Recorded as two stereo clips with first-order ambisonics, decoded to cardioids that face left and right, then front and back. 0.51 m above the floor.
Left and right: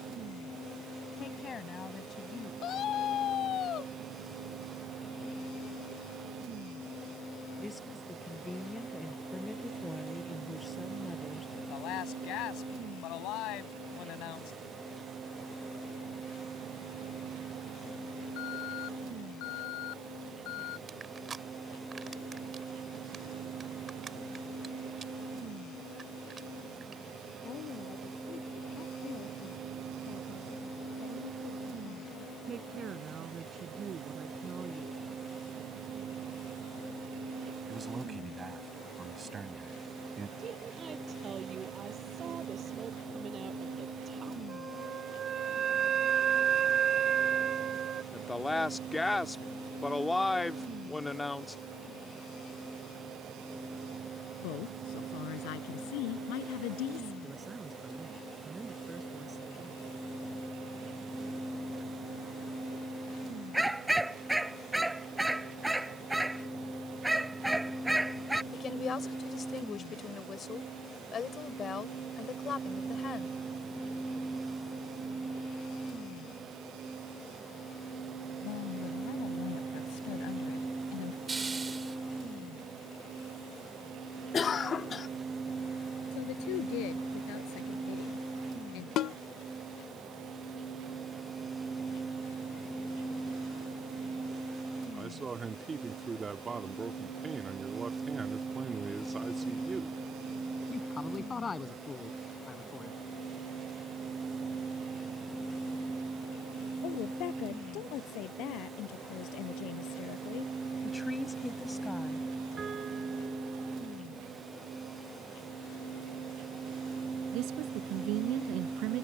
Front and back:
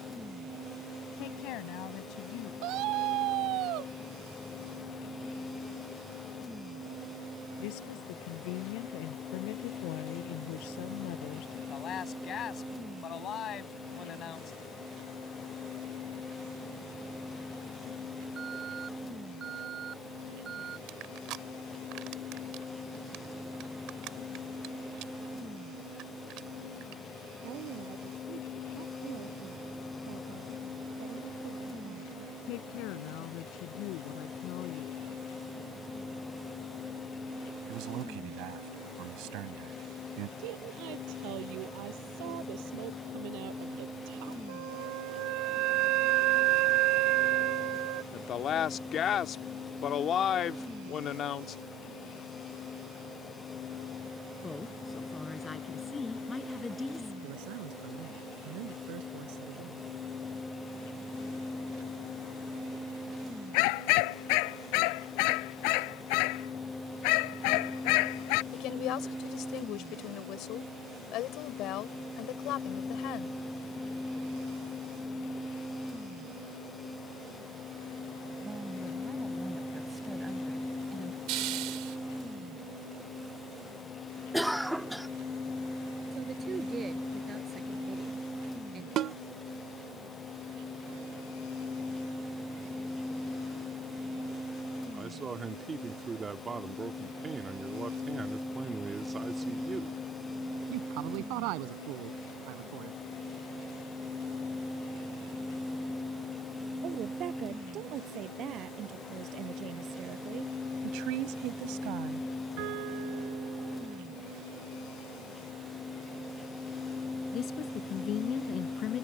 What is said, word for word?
Take care now that you do. This was the convenient and primitive way in which some mothers... The last gasp, but alive, when announced. Take care now that you do what I tell you. It was located aft, on the stern deck. It... Didn't I tell you I saw the smoke coming out of the top? At the last gasp, but alive, when announced. Both, so far as I can see, might have a decent sounds from me. And then the first one said, can be asked to distinguish between a whistle, a little bell, and the clapping of the hand. So the two did without second thinking. I saw him peeping through that bottom broken pane on your left hand as plainly as I see you. You probably thought I was a fool, I reported. Oh, Rebecca, don't let's say that, interposed Emma Jane hysterically. The trees hid the sky. This was the convenient and primitive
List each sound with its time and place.
1.2 s a woman speaking: 25° left
2.6 s a scream: 145° left
7.6 s a woman speaking: 10° left
11.6 s a woman speaking: 55° left
18.4 s an alarm: 115° left
20.9 s crushing: 160° right
27.4 s a woman speaking: 140° left
32.5 s a woman speaking: 25° right
37.7 s a man speaking: 160° right
40.4 s a woman speaking: 155° right
44.5 s a flute: 150° right
48.1 s a woman speaking: 15° left
54.4 s a woman speaking: 75° left
57.2 s a man speaking: 170° right
63.5 s a dog barking: 5° right
68.5 s a woman speaking: 30° left
78.4 s a woman speaking: 100° left
81.3 s a hiss: 165° right
84.3 s a cough: 95° left
86.1 s a woman speaking: 110° left
89.0 s a snare drum: 135° left
94.9 s a man speaking: 135° right
100.7 s a man speaking: 165° left
106.8 s a woman speaking: 130° left
110.8 s a woman speaking: 170° left
112.6 s a piano: 160° right
117.3 s a woman speaking: 55° right